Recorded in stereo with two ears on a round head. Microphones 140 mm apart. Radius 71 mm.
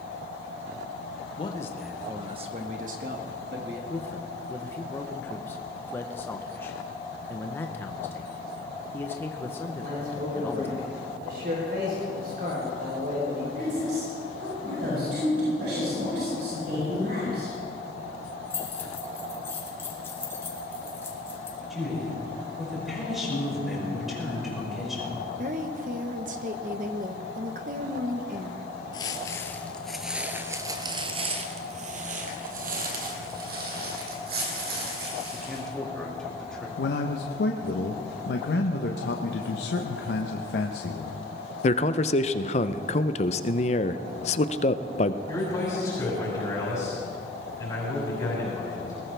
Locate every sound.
1.4 s a man speaking: 35° left (ahead or behind), 1.0 m; by 3.8 s 65° right (ahead or behind), 2.5 m
3.9 s a man speaking: 10° left (ahead or behind), 0.8 m
9.7 s a man speaking: 65° right (ahead or behind), 3.5 m
13.6 s a woman speaking: 75° right (ahead or behind), 7 m
18.5 s keys jangling: 15° left (ahead or behind), 3 m
21.7 s a woman speaking: centre (ahead or behind), 6 m
25.4 s a woman speaking: 55° right (ahead or behind), 1.1 m
28.9 s footsteps: 30° left (ahead or behind), 1.5 m; by 35.6 s 70° right (ahead or behind), 4 m
35.3 s a man speaking: 5° left (ahead or behind), 2 m
36.8 s a man speaking: 75° left (ahead or behind), 0.9 m
41.6 s a man speaking: 40° left (ahead or behind), 0.5 m
45.3 s a man speaking: 20° left (ahead or behind), 6 m